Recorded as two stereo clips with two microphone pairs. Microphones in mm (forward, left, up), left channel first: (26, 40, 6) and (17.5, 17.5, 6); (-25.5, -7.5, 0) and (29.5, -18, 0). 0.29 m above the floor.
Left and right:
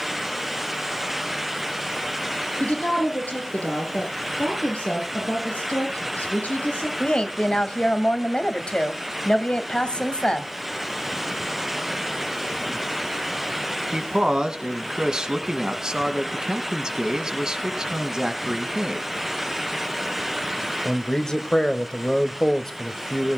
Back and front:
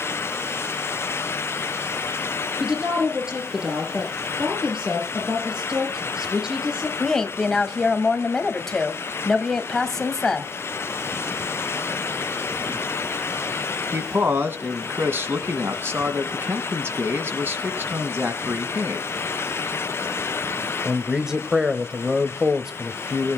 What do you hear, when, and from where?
2.6 s a woman speaking: 65° left, 9.5 m
7.0 s a woman speaking: 90° left, 1.8 m
13.9 s a man speaking: 50° right, 2 m
20.9 s a man speaking: 50° left, 1.2 m